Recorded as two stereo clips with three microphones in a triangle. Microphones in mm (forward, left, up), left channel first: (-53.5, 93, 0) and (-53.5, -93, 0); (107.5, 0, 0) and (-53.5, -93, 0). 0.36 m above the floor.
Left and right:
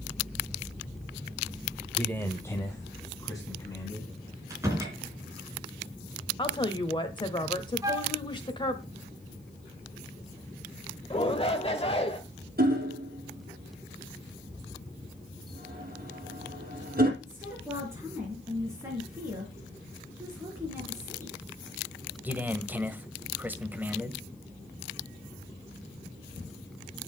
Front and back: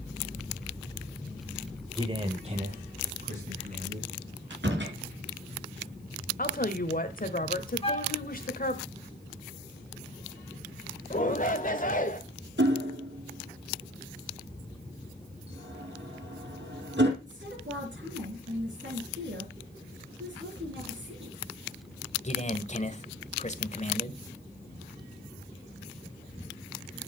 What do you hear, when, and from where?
1.9 s a man speaking: 170° left, 1.1 m; by 4.1 s 160° left, 4 m
4.5 s a door slam: 165° right, 4.5 m
6.4 s a woman speaking: 35° left, 1.3 m
7.8 s a flute: 25° right, 1.1 m
11.1 s a shout: 45° left, 1.1 m
12.6 s hammering: 130° right, 4.5 m
17.2 s a woman speaking: 165° right, 5.5 m
22.2 s a man speaking: 10° right, 1.6 m